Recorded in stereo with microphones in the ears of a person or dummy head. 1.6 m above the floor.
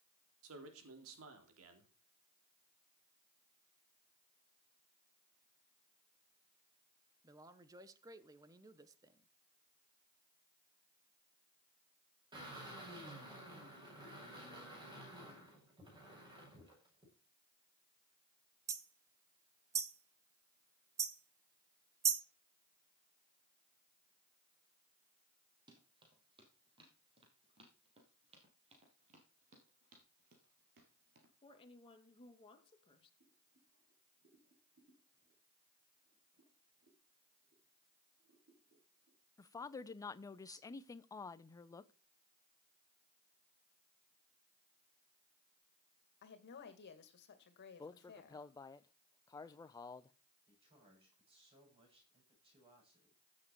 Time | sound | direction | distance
0.4 | a man speaking | 75° right (ahead or behind) | 3.5 m
7.2 | a man speaking | 20° right (ahead or behind) | 1.4 m
12.3 | a drill | 20° right (ahead or behind) | 7.5 m
18.7 | hammering | 15° right (ahead or behind) | 0.8 m
25.7 | running footsteps | 20° right (ahead or behind) | 4.5 m
31.4 | a woman speaking | 25° left (ahead or behind) | 2.5 m
33.2 | boiling | 50° right (ahead or behind) | 4 m
39.4 | a woman speaking | 20° left (ahead or behind) | 0.8 m
46.2 | a woman speaking | 60° left (ahead or behind) | 2.5 m
47.8 | a man speaking | 20° left (ahead or behind) | 0.6 m
50.5 | a man speaking | 25° right (ahead or behind) | 8.5 m